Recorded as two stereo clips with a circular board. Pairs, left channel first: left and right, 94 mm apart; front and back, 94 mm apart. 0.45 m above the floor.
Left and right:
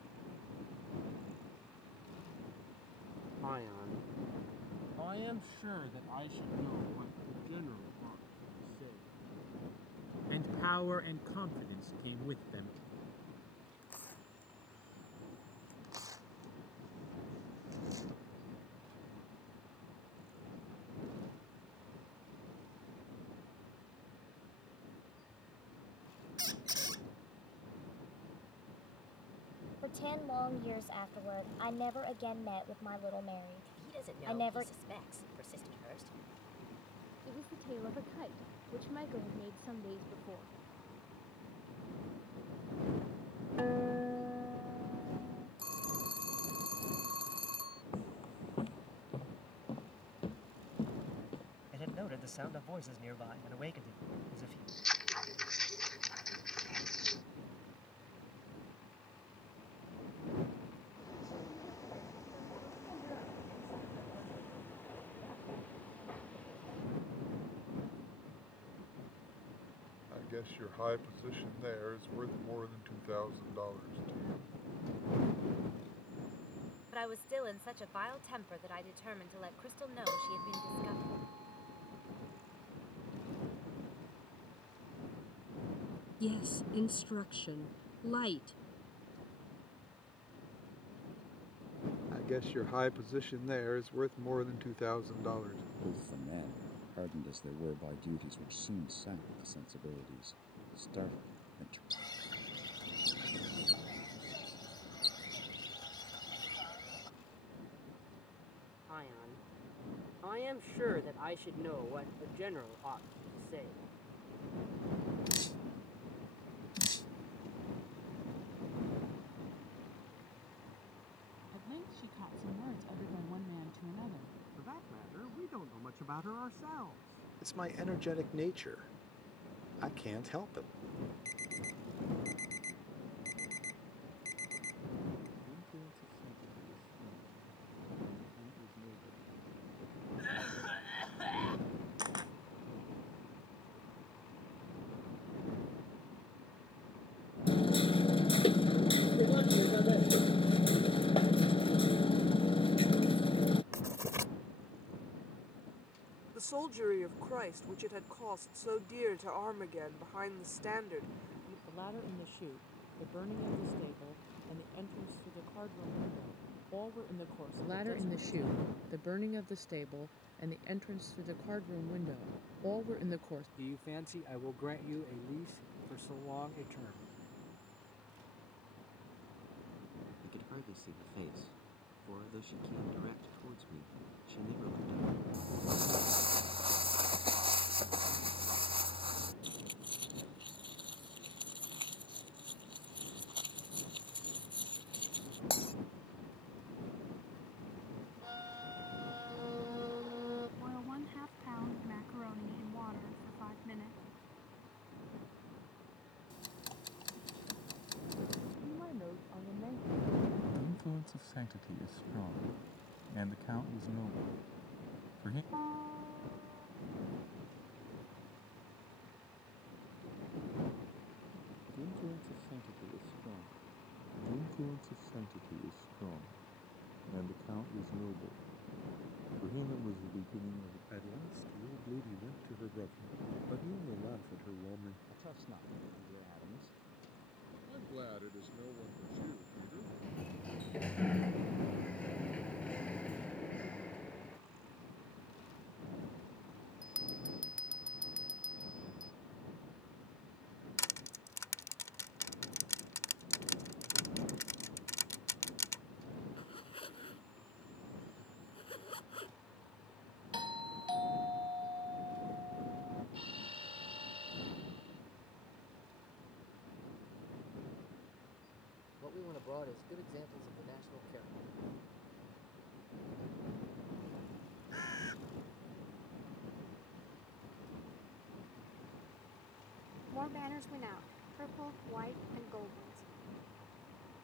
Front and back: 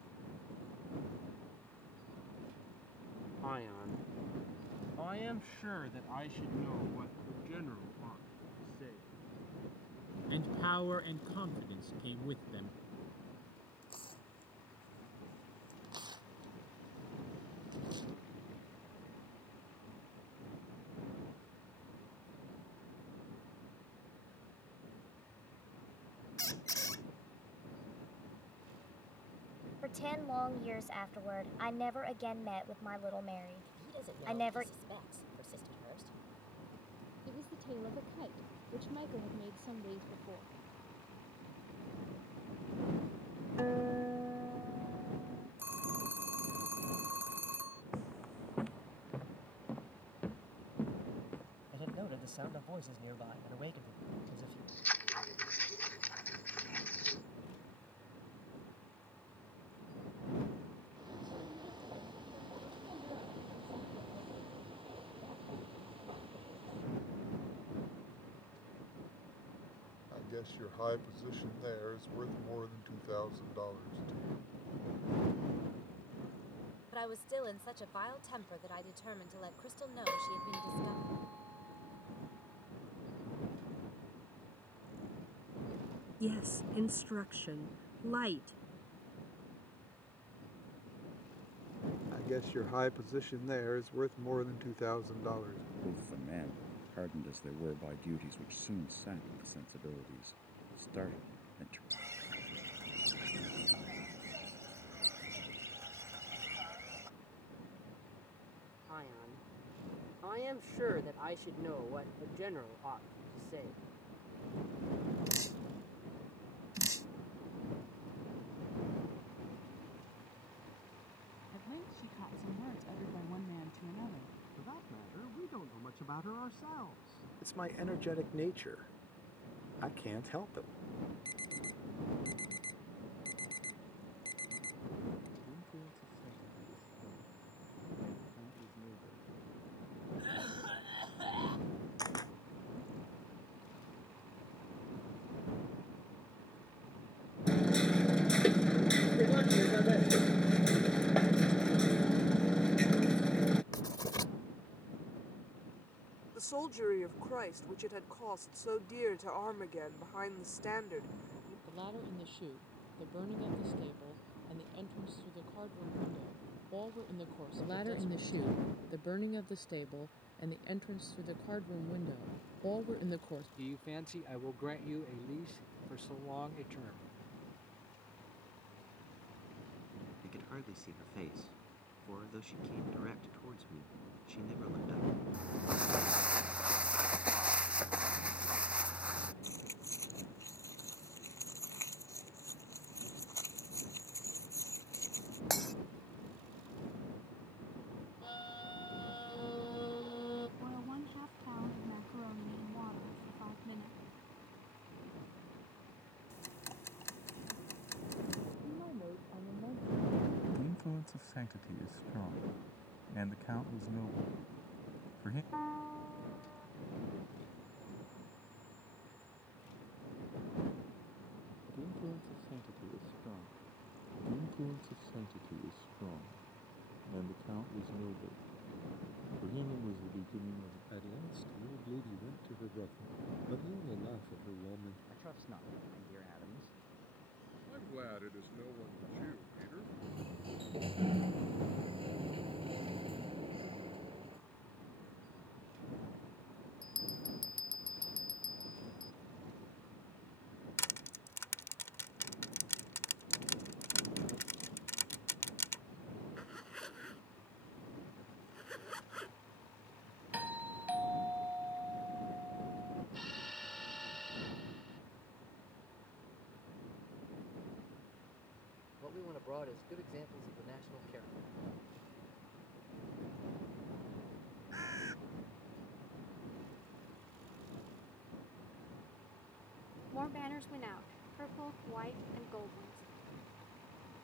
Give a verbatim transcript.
Ion. I am sure that I should know what the general ought to say. And power and confidence came with them. For ten long years afterward, I never again met with my little Mary. He doesn't know I never what he suspects, persisted Hurst. It was the tale of a kite, which Micah had made some days before. It had noted the sound of voices nearby and awakened him, as if he... I guess your high position there is worth more than two thousand dollars to you. But I was still in such a vile temper that I determined to let Crystal know she had been discovered. Yes, instruction. Light. I guess your high position there is worth more than two thousand dollars. Both the men, hardened as they were by duties which soon sapped the sensibilities, started and Ion, I am sure that I should know what a general ought to say. At length she caught some words uttered by one man to another. For that matter, we don't know much about her ourselves. It's my energetic nature. I can't help it. The soldiery of Christ, which it had cost so dear to arm again behind the standard. The ladder in the chute, the burning of the stable, and the entrance through the cardroom window, all were in the course the of ladder the in the chute, the burning of the stable, and the entrance through the cardroom window, all were in the course. Do you fancy I will grant you a lease for so long a term? I could hardly see her face, for though she came direct towards me, she never let up. Boil one half pound of macaroni in water for five minutes. See my note on the nineteenth. The influence of sanctity is strong, and the Count was noble. For him... The influence of sanctity is strong. The influence of sanctity is strong, and the Count was noble. For him it was the beginning of... At last the old lady went to her brother, but he only laughed at her warmly. I trust not, my dear Adams. I'm glad it is no one but you, Peter. What we want abroad is good examples of the national character. More banners went out, purple, white, and gold ones.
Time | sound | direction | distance
3.4 | a man speaking | 60° right | ?
10.3 | a man speaking | 40° left | ?
13.8 | tearing paper | 20° left | ?
15.8 | tearing paper | 140° right | ?
26.4 | a squeak | 50° right | ?
29.8 | a woman speaking | 85° left | ?
33.6 | a woman speaking | straight behind | ?
37.3 | a woman speaking | 165° right | ?
43.6 | a guitar | 145° right | ?
45.6 | a phone ringing | 110° right | ?
47.9 | footsteps | 90° left | ?
51.7 | a man speaking | 175° left | ?
54.7 | scissors | 15° left | ?
61.0 | footsteps | 140° left | ?
70.1 | a man speaking | 20° right | ?
76.9 | a woman speaking | 20° right | ?
80.1 | a doorbell | 110° right | ?
86.2 | a woman speaking | 115° left | ?
92.1 | a man speaking | 25° left | ?
95.8 | a man speaking | 110° right | ?
101.9 | a bird | 125° left | ?
108.9 | a man speaking | 145° right | ?
115.3 | dripping | 130° left | ?
121.5 | a woman speaking | 50° right | ?
124.6 | a man speaking | 30° right | ?
127.4 | a man speaking | 15° right | ?
131.2 | an alarm | 40° left | ?
135.4 | a man speaking | 55° right | ?
140.2 | a cough | 170° left | ?
142.0 | a camera shutter | 45° right | ?
147.5 | hammering | 85° left | ?
153.7 | writing | 35° right | ?
156.3 | a woman speaking | 40° right | ?
161.7 | a woman speaking | 155° left | ?
167.6 | a woman speaking | 40° right | ?
173.6 | a man speaking | 65° left | ?
180.2 | a man speaking | 95° right | ?
185.3 | crumpling | 105° right | ?
189.4 | keys jangling | 55° right | ?
195.5 | breaking glass | 90° left | ?
198.2 | a violin | 35° right | ?
200.6 | a woman speaking | 160° right | ?
206.3 | ticking | 60° left | ?
208.6 | a woman speaking | 170° right | ?
210.5 | a man speaking | 55° left | ?
215.5 | a piano | 80° right | ?
221.7 | a man speaking | 105° right | ?
224.2 | a man speaking | 145° left | ?
230.9 | a man speaking | 30° left | ?
235.1 | a man speaking | 105° right | ?
237.7 | a man speaking | 110° right | ?
240.0 | a sliding door | 165° left | ?
246.8 | a bell | 10° right | ?
250.8 | crushing | 50° left | ?
256.4 | a zipper | 85° left | ?
260.3 | a doorbell | 110° right | ?
263.1 | an alarm | 85° right | ?
269.0 | a man speaking | 75° left | ?
274.7 | a bird | 130° left | ?
280.1 | a woman speaking | 60° right | ?